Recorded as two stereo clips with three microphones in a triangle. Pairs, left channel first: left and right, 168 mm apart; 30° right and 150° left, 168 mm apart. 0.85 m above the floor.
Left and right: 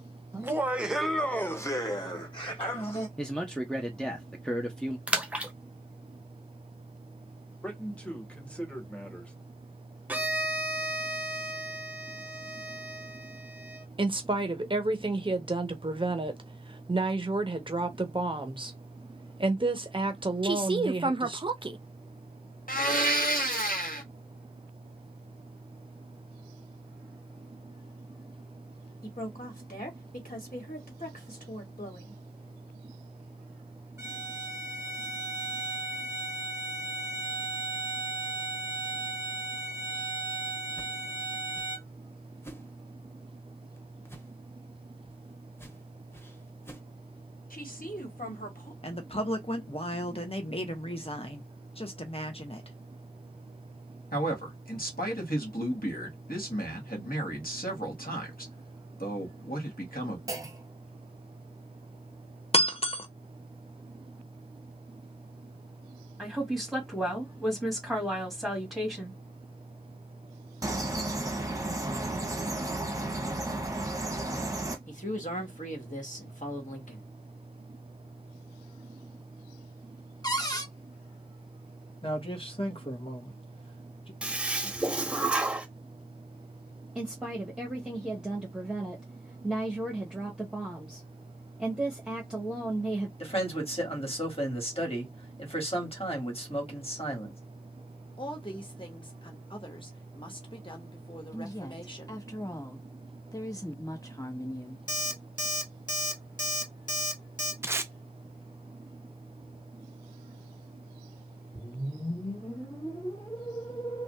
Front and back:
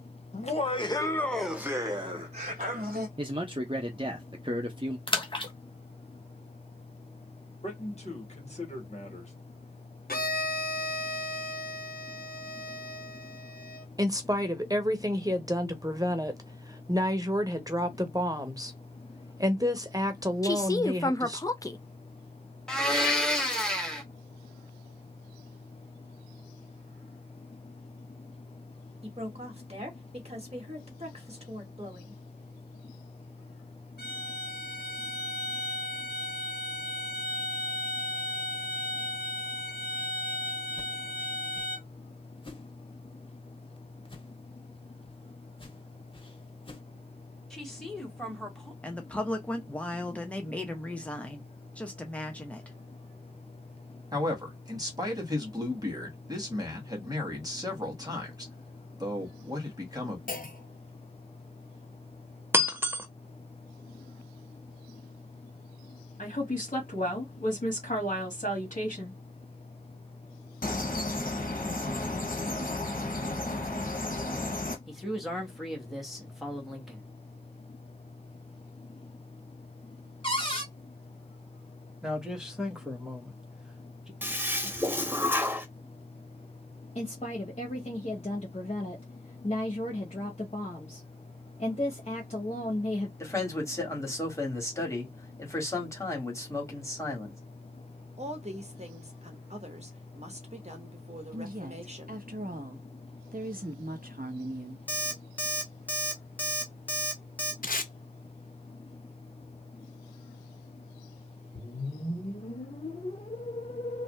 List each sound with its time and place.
0.3 s laughter: 20° right, 0.9 m; by 3.1 s 140° left, 1.2 m
3.2 s a man speaking: 170° left, 0.6 m
5.1 s a splash: 15° right, 0.9 m
7.6 s a man speaking: 10° left, 1.4 m
10.1 s a violin: 10° right, 0.8 m
14.0 s a woman speaking: 145° right, 0.7 m
20.4 s a woman speaking: 80° right, 0.5 m
22.7 s a blender: 55° left, 1.0 m
29.0 s a woman speaking: 105° left, 1.3 m
34.0 s a violin: 15° right, 1.0 m
40.8 s a whoosh: 15° left, 0.8 m
47.5 s a woman speaking: 55° left, 1.6 m
48.8 s a woman speaking: 50° left, 0.6 m
54.1 s a man speaking: 85° left, 1.4 m
60.3 s a clunk: 25° right, 0.7 m
62.5 s breaking glass: 85° left, 0.6 m
66.2 s a woman speaking: 5° right, 1.6 m
70.6 s a bird: 25° right, 1.0 m
74.9 s a man speaking: 60° left, 1.4 m
80.2 s a cupboard door: 25° left, 0.9 m
82.0 s a man speaking: 65° left, 1.1 m
84.2 s a toilet flushing: 160° right, 0.6 m
87.0 s a woman speaking: 5° right, 1.1 m
93.2 s a man speaking: 40° left, 1.7 m
98.2 s a woman speaking: 130° left, 1.1 m
101.3 s a woman speaking: 155° left, 1.1 m
104.9 s an alarm clock: 50° left, 1.0 m
107.6 s tape being pulled: 15° right, 0.5 m
111.5 s a whoosh: 25° left, 1.3 m